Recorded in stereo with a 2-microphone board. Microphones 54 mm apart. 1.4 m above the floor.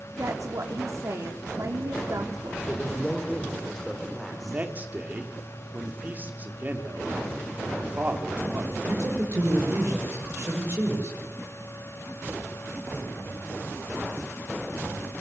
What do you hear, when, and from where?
0.2 s a woman speaking: 85° right, 4 m
2.6 s a man speaking: 5° left (ahead or behind), 4.5 m
4.4 s a man speaking: 30° right (ahead or behind), 3.5 m
8.8 s a man speaking: 45° right (ahead or behind), 7 m